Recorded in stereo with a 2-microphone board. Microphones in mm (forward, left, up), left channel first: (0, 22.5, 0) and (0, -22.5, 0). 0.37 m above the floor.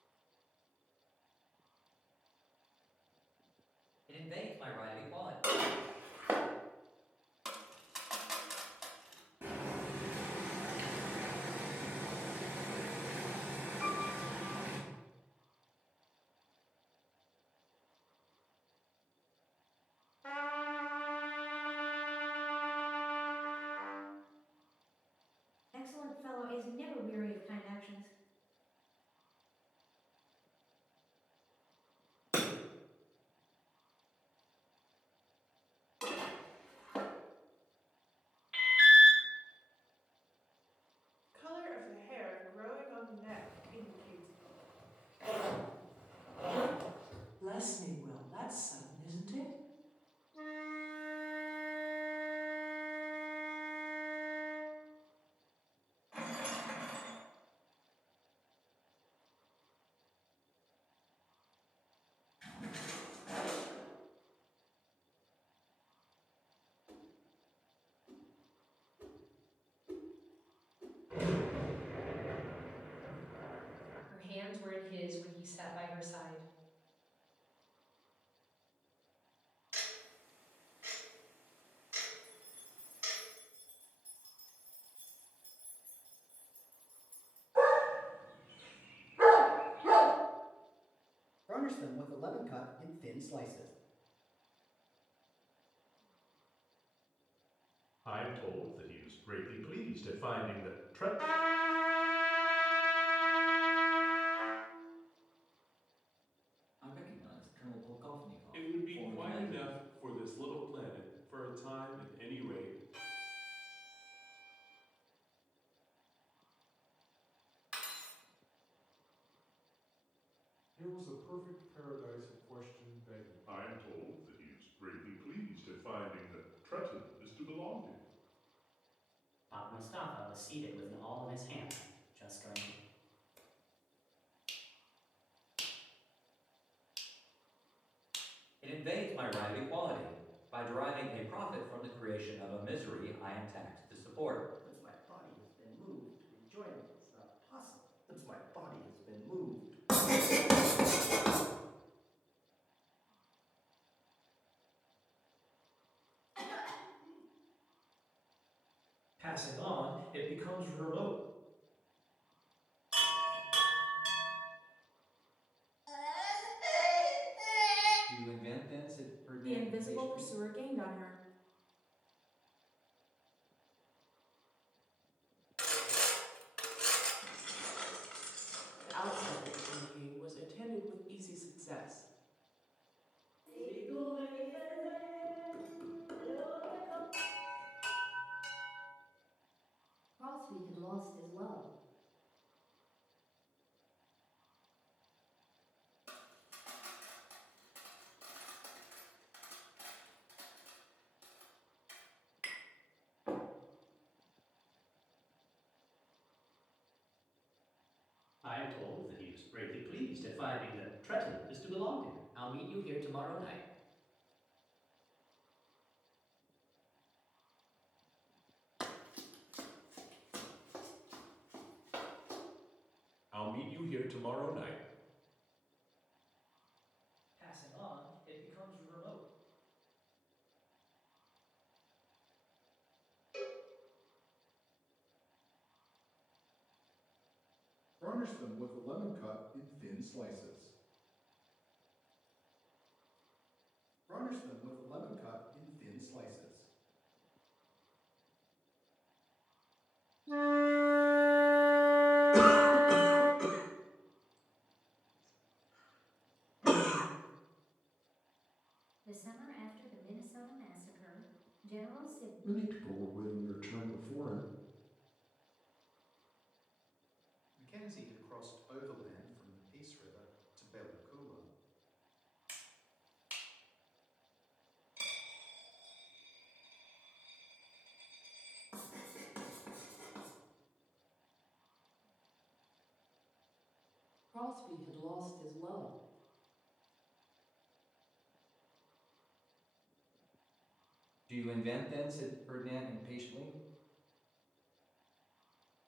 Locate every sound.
4.1 s a man speaking: 20° right (ahead or behind), 1.5 m; by 5.3 s 50° right (ahead or behind), 2.5 m
5.4 s dishes clattering: 55° right (ahead or behind), 0.8 m
7.5 s a dropped coin: 10° right (ahead or behind), 0.6 m
9.4 s boiling: 65° right (ahead or behind), 1.0 m
13.8 s a piano: 20° right (ahead or behind), 1.7 m
20.2 s a trumpet: 25° left (ahead or behind), 0.6 m
25.7 s a woman speaking: 15° left (ahead or behind), 1.2 m
32.3 s breaking glass: 80° right, 1.5 m
36.0 s dishes clattering: 5° left (ahead or behind), 1.3 m
38.5 s an alarm: 15° right (ahead or behind), 1.1 m
41.3 s a woman speaking: 50° right (ahead or behind), 1.3 m
43.3 s a zipper: 30° right (ahead or behind), 1.1 m
47.4 s a woman speaking: 30° right (ahead or behind), 1.5 m
50.3 s a flute: 15° left (ahead or behind), 0.6 m
56.1 s a rattle: 20° right (ahead or behind), 1.3 m
62.4 s a splash: 5° left (ahead or behind), 1.7 m
66.9 s a whoosh: 40° right (ahead or behind), 0.8 m
71.1 s a crack: 60° right (ahead or behind), 2 m
74.1 s a woman speaking: 25° right (ahead or behind), 1.2 m
79.7 s ticking: 75° right (ahead or behind), 1.4 m
82.2 s keys jangling: 55° right (ahead or behind), 2.0 m
87.5 s a dog barking: 60° right (ahead or behind), 1.1 m
91.5 s a man speaking: 20° left (ahead or behind), 1.0 m
98.0 s a man speaking: 20° left (ahead or behind), 1.2 m
101.2 s a trumpet: 15° left (ahead or behind), 0.7 m
106.8 s a man speaking: 35° right (ahead or behind), 1.8 m
108.5 s a man speaking: 25° right (ahead or behind), 1.2 m
112.9 s a violin: 10° right (ahead or behind), 0.9 m
117.7 s cutlery clinking: 25° right (ahead or behind), 0.9 m
120.8 s a man speaking: 10° right (ahead or behind), 1.7 m
123.5 s a man speaking: 50° right (ahead or behind), 1.2 m
129.5 s a man speaking: 5° left (ahead or behind), 1.6 m
131.7 s a finger snap: centre (ahead or behind), 0.8 m
138.6 s a man speaking: 35° right (ahead or behind), 1.2 m
144.6 s a man speaking: 40° right (ahead or behind), 2.0 m
148.1 s a man speaking: 25° right (ahead or behind), 1.1 m
149.9 s writing: 5° right (ahead or behind), 1.0 m
156.3 s a cough: 10° left (ahead or behind), 1.2 m
159.2 s a man speaking: 40° right (ahead or behind), 1.8 m
162.9 s a chime: 20° right (ahead or behind), 1.7 m
165.9 s a baby crying: 5° left (ahead or behind), 1.3 m
168.1 s a man speaking: 20° left (ahead or behind), 1.0 m
169.4 s a woman speaking: 30° right (ahead or behind), 0.9 m
175.6 s sawing: 20° left (ahead or behind), 0.6 m
177.2 s keys jangling: 15° left (ahead or behind), 1.1 m
178.9 s a woman speaking: 10° left (ahead or behind), 1.0 m
183.5 s laughter: 5° left (ahead or behind), 1.4 m
187.1 s a chime: 5° left (ahead or behind), 1.8 m
190.2 s a woman speaking: 40° right (ahead or behind), 1.8 m
196.1 s a dropped coin: 55° right (ahead or behind), 1.3 m
202.4 s tapping: 40° right (ahead or behind), 0.8 m
208.4 s a man speaking: 10° left (ahead or behind), 1.6 m
212.3 s a man speaking: centre (ahead or behind), 0.9 m
218.8 s running footsteps: 15° right (ahead or behind), 0.5 m; by 222.4 s 80° right, 2.5 m
223.3 s a man speaking: 5° right (ahead or behind), 0.8 m
227.4 s a man speaking: 40° right (ahead or behind), 1.7 m
233.3 s a cowbell: centre (ahead or behind), 1.3 m
238.0 s a man speaking: 25° right (ahead or behind), 1.9 m
244.1 s a man speaking: 60° right (ahead or behind), 1.8 m
250.3 s a flute: 65° right (ahead or behind), 0.8 m
252.3 s a cough: 10° right (ahead or behind), 1.4 m
259.1 s a woman speaking: 35° right (ahead or behind), 1.3 m
262.4 s a man speaking: 30° left (ahead or behind), 1.0 m
267.6 s a man speaking: 20° right (ahead or behind), 1.0 m
272.5 s a finger snap: 45° right (ahead or behind), 1.2 m
275.0 s a dropped coin: 70° right (ahead or behind), 1.1 m
278.7 s writing: 50° right (ahead or behind), 1.5 m
284.3 s a woman speaking: centre (ahead or behind), 1.1 m
291.3 s a man speaking: 10° right (ahead or behind), 0.8 m